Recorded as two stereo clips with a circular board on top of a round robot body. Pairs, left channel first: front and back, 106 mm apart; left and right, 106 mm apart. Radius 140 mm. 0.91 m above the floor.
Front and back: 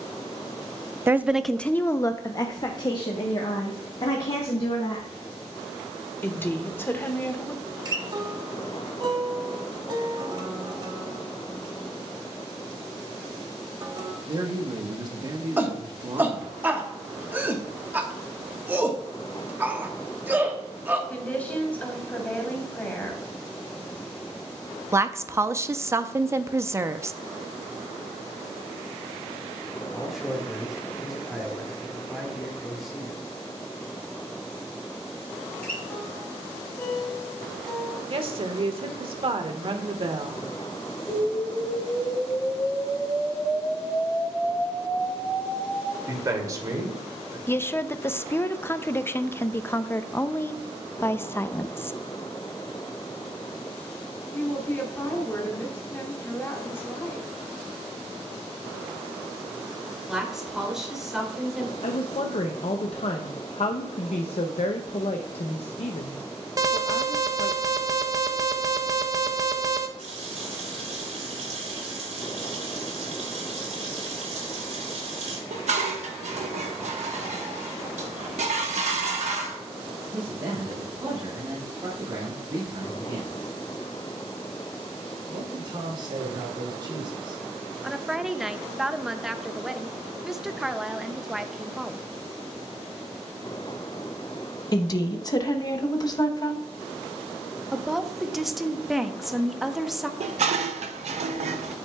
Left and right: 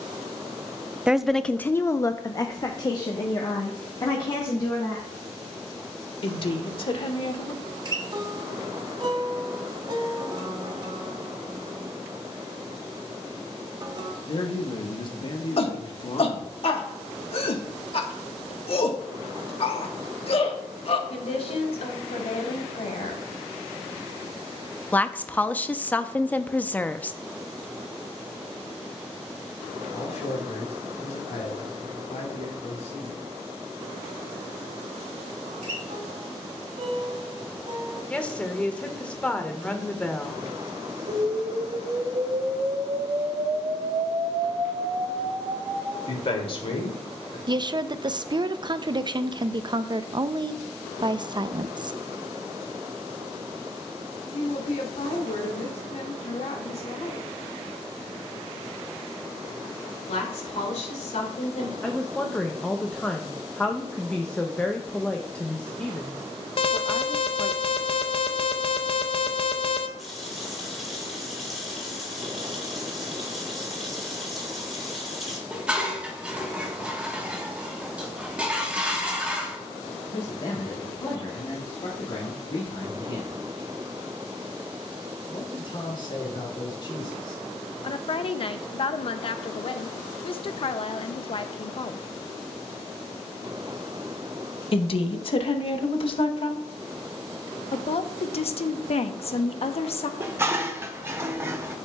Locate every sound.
1.1 s a woman speaking: 160° right, 0.6 m; by 5.0 s 40° left, 2 m
6.2 s a woman speaking: 65° left, 1.3 m
7.7 s a guitar: 135° right, 1.2 m
14.2 s a man speaking: 130° left, 1.2 m
15.6 s a shout: 110° left, 1.2 m
21.1 s a woman speaking: 75° left, 3 m
24.9 s a woman speaking: 150° left, 0.7 m
29.9 s a man speaking: 90° left, 2.0 m
35.4 s a guitar: 75° right, 2.5 m
38.1 s a woman speaking: 165° left, 1.4 m
41.1 s an explosion: 90° right, 3 m
46.1 s a man speaking: 125° left, 2.5 m
47.5 s a woman speaking: 60° right, 0.6 m
54.3 s a woman speaking: 70° left, 2.5 m
60.1 s a woman speaking: 95° left, 3 m
61.8 s a woman speaking: 10° left, 0.7 m
66.6 s an alarm: 125° left, 0.8 m
70.0 s a running tap: straight behind, 3.5 m
75.5 s dishes clattering: 170° right, 1.2 m
80.1 s a man speaking: 130° left, 1.9 m
85.3 s a man speaking: 135° left, 4.5 m
87.8 s a woman speaking: 95° left, 0.6 m
94.7 s a woman speaking: 55° left, 1.0 m
97.7 s a woman speaking: 90° left, 0.9 m
100.2 s dishes clattering: 160° right, 0.5 m